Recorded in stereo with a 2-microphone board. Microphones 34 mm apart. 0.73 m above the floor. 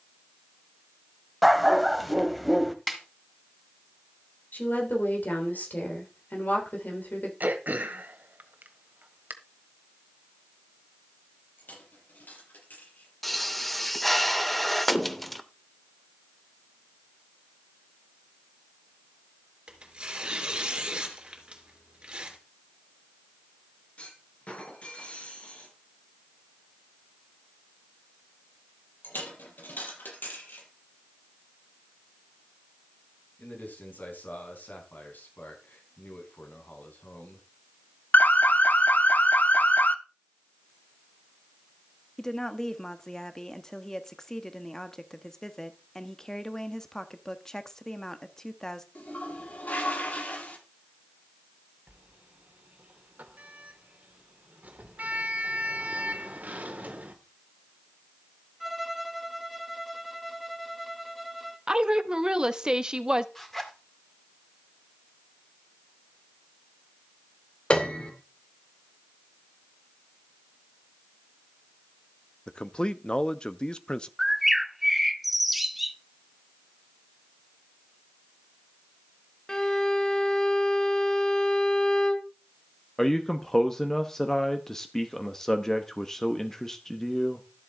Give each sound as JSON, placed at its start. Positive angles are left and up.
{"t": 1.4, "sound": "a dog barking", "side_deg": 0, "distance_m": 1.0}
{"t": 2.9, "sound": "a snare drum", "side_deg": 0, "distance_m": 2.5}
{"t": 4.5, "sound": "a woman speaking", "side_deg": 65, "distance_m": 3.0}
{"t": 7.4, "sound": "throat clearing", "side_deg": -60, "distance_m": 1.2}
{"t": 11.6, "sound": "a dropped coin", "side_deg": 70, "distance_m": 6.5}
{"t": 13.2, "sound": "a pop", "side_deg": 5, "distance_m": 0.8}
{"t": 19.7, "sound": "tearing paper", "side_deg": -35, "distance_m": 2.5}
{"t": 24.0, "sound": "a clunk", "side_deg": 45, "distance_m": 5.0}
{"t": 29.0, "sound": "a dropped coin", "side_deg": 80, "distance_m": 5.5}
{"t": 33.4, "sound": "a man speaking", "side_deg": 70, "distance_m": 5.0}
{"t": 38.1, "sound": "an alarm", "side_deg": 60, "distance_m": 0.8}
{"t": 42.2, "sound": "a woman speaking", "side_deg": 15, "distance_m": 1.0}
{"t": 49.0, "sound": "a toilet flushing", "side_deg": 55, "distance_m": 2.0}
{"t": 51.9, "sound": "a sliding door", "side_deg": -50, "distance_m": 1.5}
{"t": 58.6, "sound": "a violin", "side_deg": 0, "distance_m": 1.2}
{"t": 61.7, "sound": "a woman speaking", "side_deg": -25, "distance_m": 0.8}
{"t": 63.4, "sound": "a zipper", "side_deg": 5, "distance_m": 2.0}
{"t": 67.7, "sound": "a piano", "side_deg": 35, "distance_m": 1.8}
{"t": 72.5, "sound": "a man speaking", "side_deg": 25, "distance_m": 0.6}
{"t": 74.2, "sound": "a bird", "side_deg": -5, "distance_m": 0.5}
{"t": 79.5, "sound": "a violin", "side_deg": 20, "distance_m": 0.9}
{"t": 83.0, "sound": "a man speaking", "side_deg": 10, "distance_m": 1.0}